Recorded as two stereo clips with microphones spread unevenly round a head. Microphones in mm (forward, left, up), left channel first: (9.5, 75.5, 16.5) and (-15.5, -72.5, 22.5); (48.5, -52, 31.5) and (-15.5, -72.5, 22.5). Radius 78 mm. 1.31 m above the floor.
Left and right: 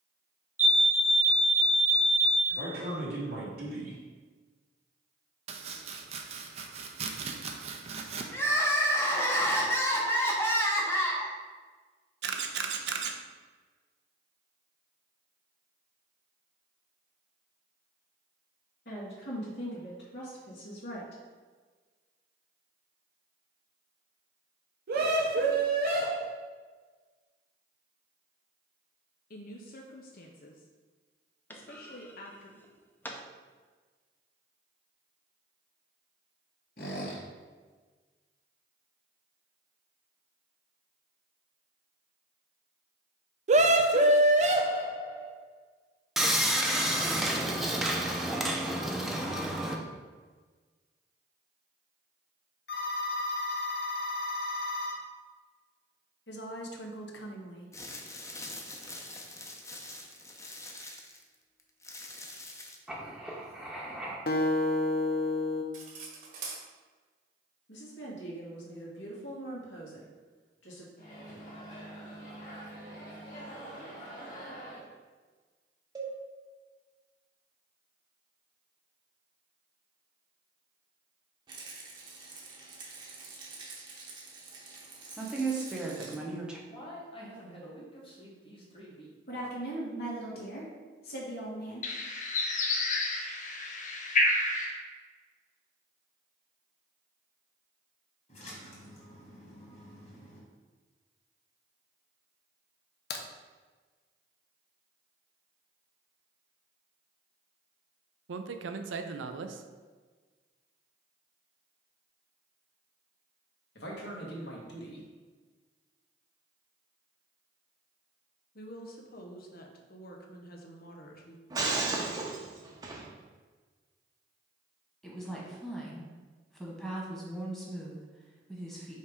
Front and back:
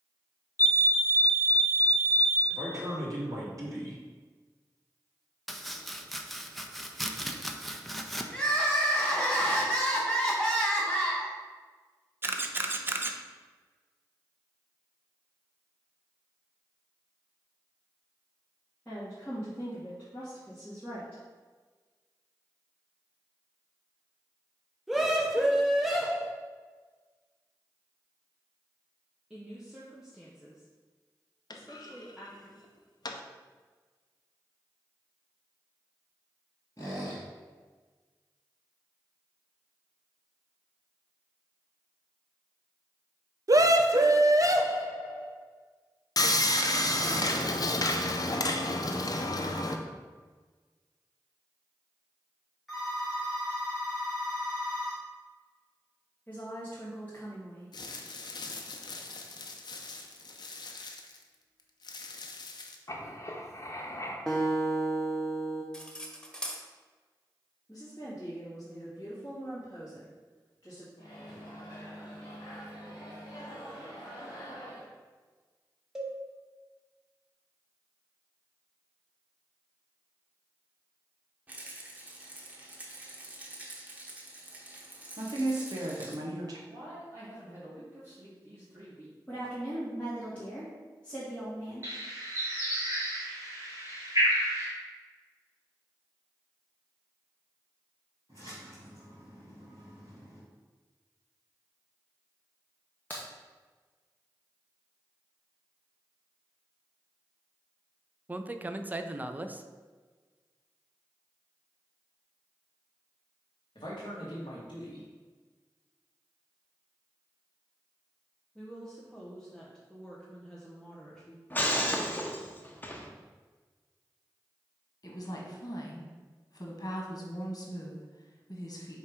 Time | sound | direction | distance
0.6 | a fire alarm | 25° right | 1.2 m
2.5 | a man speaking | 125° right | 2.5 m
5.5 | chopping | 60° right | 0.6 m
8.3 | crying | 30° left | 0.7 m
12.2 | a camera shutter | 100° right | 0.6 m
18.9 | a woman speaking | 95° left | 1.9 m
24.9 | a scream | 75° right | 0.8 m
29.3 | a woman speaking | 115° left | 0.5 m
31.5 | a clunk | 5° left | 0.6 m
36.8 | a squeak | 70° left | 2.0 m
43.5 | a scream | 140° right | 0.7 m
46.2 | sawing | 10° right | 0.6 m
52.7 | a phone ringing | 105° left | 1.3 m
56.3 | a woman speaking | 95° left | 1.0 m
57.7 | crumpling | 10° left | 0.6 m
62.9 | writing | 15° right | 0.9 m
64.3 | a guitar | 100° left | 0.6 m
65.7 | cutlery clinking | 60° right | 1.2 m
67.7 | a woman speaking | 80° left | 1.8 m
71.0 | a microwave | 35° left | 1.6 m
76.0 | a cowbell | 70° right | 0.8 m
81.5 | a rattle | 105° right | 1.0 m
85.2 | a woman speaking | 175° left | 1.1 m
86.7 | a man speaking | 135° left | 2 m
89.3 | a woman speaking | 100° left | 2 m
91.8 | a bird | 120° left | 0.6 m
98.3 | a splash | 125° left | 2.5 m
103.1 | a crack | 90° left | 0.7 m
108.3 | a man speaking | 95° right | 0.6 m
113.8 | a man speaking | 60° left | 1.6 m
118.5 | a woman speaking | 105° left | 0.9 m
121.5 | breaking glass | 35° right | 0.8 m
125.0 | a woman speaking | straight ahead | 1.2 m